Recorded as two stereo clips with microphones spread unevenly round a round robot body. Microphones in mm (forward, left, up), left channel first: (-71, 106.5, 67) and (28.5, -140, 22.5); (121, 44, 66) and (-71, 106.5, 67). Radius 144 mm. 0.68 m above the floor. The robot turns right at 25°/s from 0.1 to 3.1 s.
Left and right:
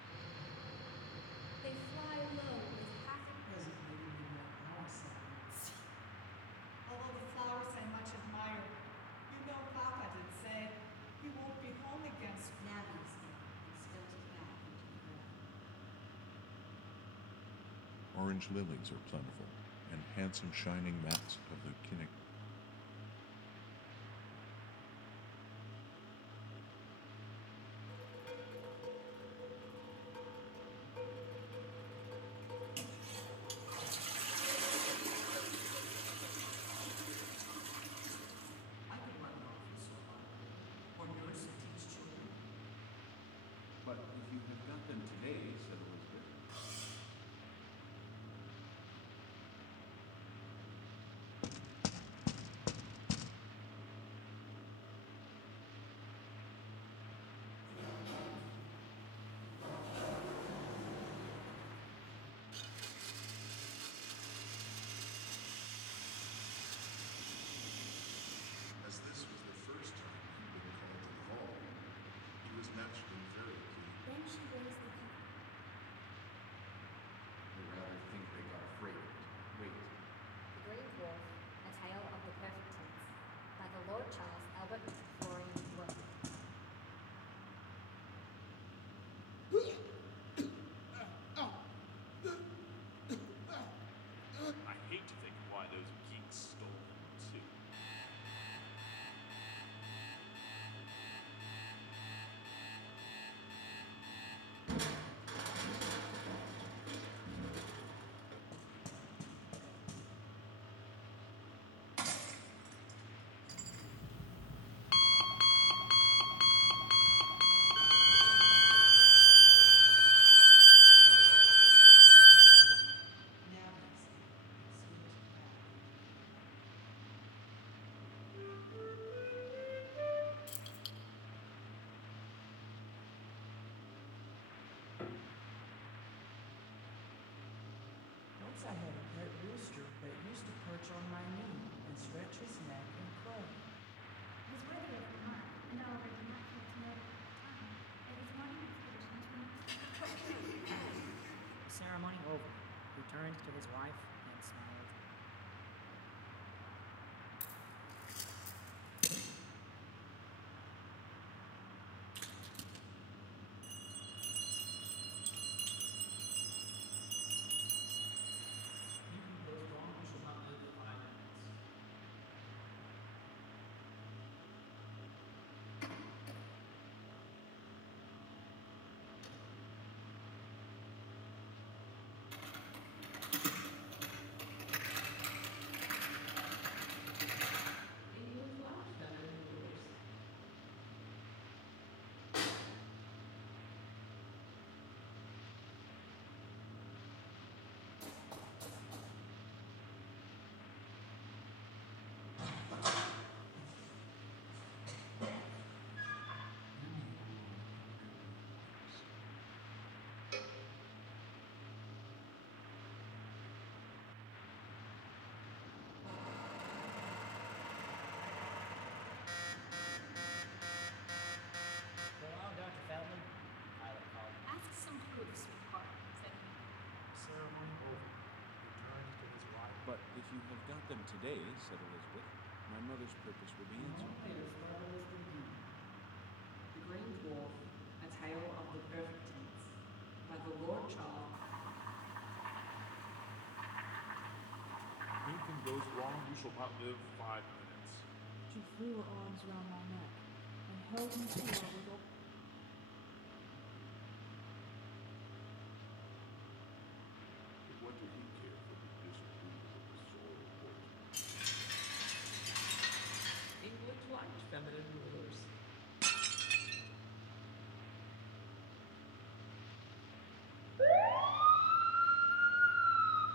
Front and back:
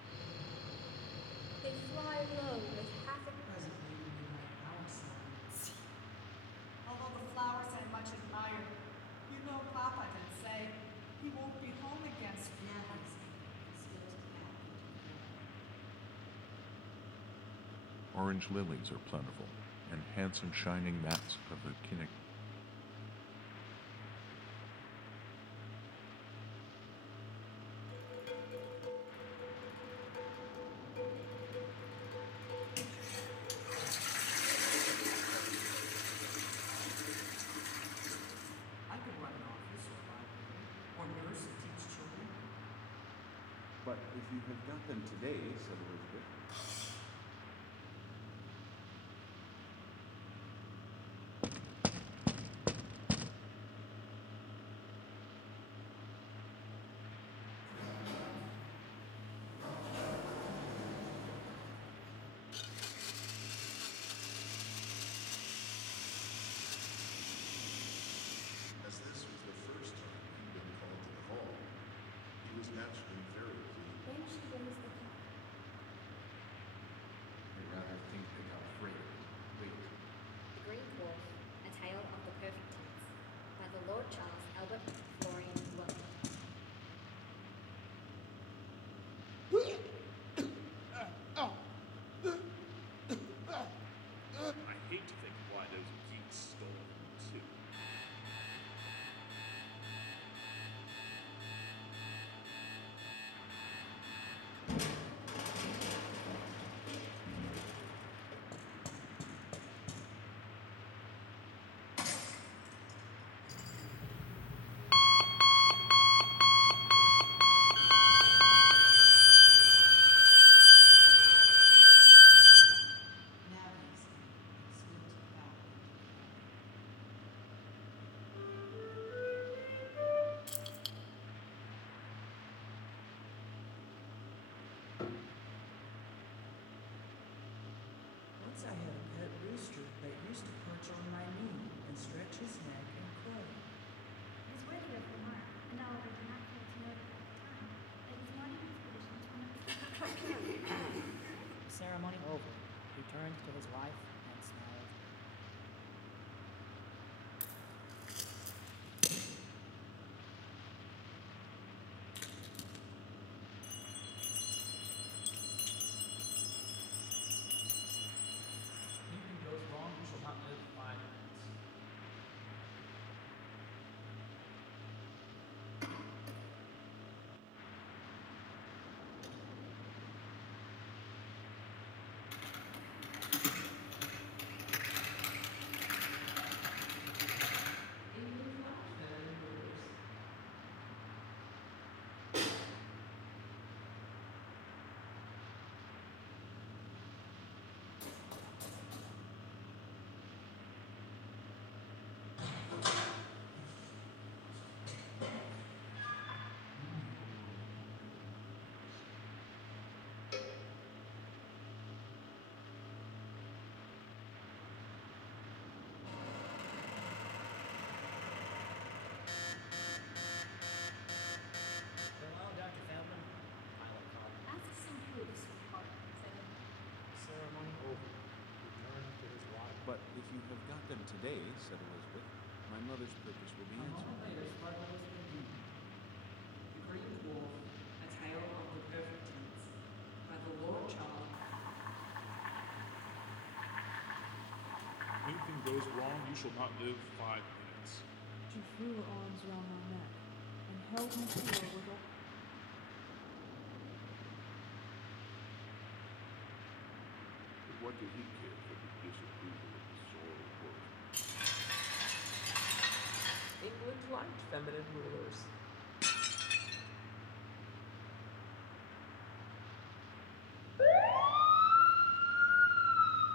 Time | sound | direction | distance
1.6 | a woman speaking | 45° left | 3 m
3.5 | a woman speaking | 45° left | 9 m
5.5 | whispering | 40° left | 4.5 m
6.9 | a woman speaking | 50° left | 5.5 m
12.6 | a woman speaking | 20° left | 8 m
18.1 | a man speaking | 90° left | 0.5 m
21.1 | a camera shutter | 115° right | 0.9 m
27.9 | dishes clattering | 25° left | 4.5 m
32.8 | a toilet flushing | 15° right | 1.3 m
38.9 | a man speaking | 80° left | 7 m
43.8 | a man speaking | 90° left | 1.8 m
46.5 | cutlery clinking | 15° left | 4 m
51.4 | knocking | 80° left | 0.5 m
57.7 | a sliding door | 45° left | 9 m
62.5 | a blender | 20° right | 0.5 m
68.8 | a man speaking | 50° right | 3.5 m
74.1 | a woman speaking | 90° right | 2 m
77.5 | a man speaking | 25° left | 9 m
80.6 | a woman speaking | 30° left | 3.5 m
84.9 | knocking | 10° left | 1.4 m
89.5 | a shout | 80° left | 1.3 m
94.6 | a man speaking | 130° left | 1.5 m
97.7 | an alarm clock | 100° left | 6 m
104.7 | crushing | 60° right | 1.4 m
108.5 | knocking | 45° left | 3 m
112.0 | breaking glass | 50° right | 3.5 m
113.5 | an alarm clock | 65° left | 1.6 m
117.8 | a violin | 40° right | 2 m
123.4 | a woman speaking | 55° left | 6 m
128.3 | a flute | 5° left | 9.5 m
130.5 | keys jangling | 70° left | 1.3 m
135.0 | a piano | 15° left | 0.5 m
138.4 | a woman speaking | 15° left | 4 m
144.5 | a woman speaking | 40° right | 4.5 m
149.6 | throat clearing | 80° left | 3 m
151.7 | a man speaking | 70° right | 1.0 m
157.4 | scissors | 75° left | 5.5 m
162.2 | a crack | 45° right | 2.5 m
163.6 | a bell | 45° right | 1.5 m
169.1 | a man speaking | 70° left | 4 m
175.8 | a pop | 90° left | 5.5 m
182.3 | typing on a keyboard | 5° left | 4.5 m
188.1 | a woman speaking | 35° left | 10 m
192.3 | a snare drum | 105° left | 3 m
198.0 | running footsteps | 10° left | 5.5 m
202.4 | a dog barking | 5° left | 7.5 m
206.8 | a man speaking | 80° right | 3.5 m
210.3 | a cowbell | 60° right | 2 m
216.0 | a squeak | 10° left | 7.5 m
219.3 | an alarm | 40° right | 1.6 m
222.2 | a man speaking | 20° left | 4 m
224.5 | a woman speaking | 85° right | 2.5 m
227.1 | a man speaking | 70° right | 3 m
229.8 | a man speaking | 60° right | 0.8 m
233.8 | a man speaking | 50° left | 7.5 m
236.7 | a woman speaking | 25° left | 8.5 m
241.3 | boiling | 5° right | 6 m
245.2 | a man speaking | 30° left | 1.5 m
248.5 | a woman speaking | 45° right | 1.2 m
251.0 | writing | 10° right | 1.7 m
257.7 | a man speaking | 65° left | 1.7 m
261.1 | a chime | 65° left | 3.5 m
263.6 | a woman speaking | 55° left | 2.5 m
266.0 | dishes clattering | 55° right | 0.7 m
270.8 | a siren | 20° right | 2.5 m